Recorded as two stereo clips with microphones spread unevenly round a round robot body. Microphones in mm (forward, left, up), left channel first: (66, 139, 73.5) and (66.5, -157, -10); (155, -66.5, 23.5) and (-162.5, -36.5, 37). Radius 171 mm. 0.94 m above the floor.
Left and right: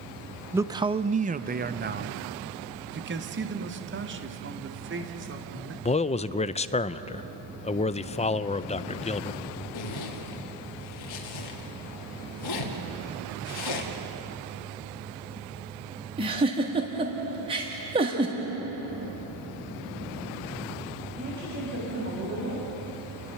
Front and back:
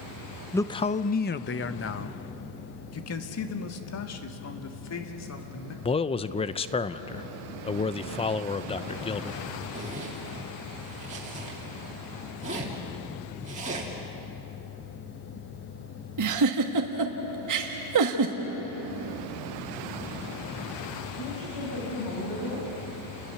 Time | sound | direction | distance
0.5 | a man speaking | 75° right | 0.6 m
5.8 | a man speaking | 15° left | 0.6 m
9.7 | a zipper | 105° left | 2.5 m
16.2 | a giggle | 155° right | 1.7 m
21.2 | a woman speaking | 30° right | 6 m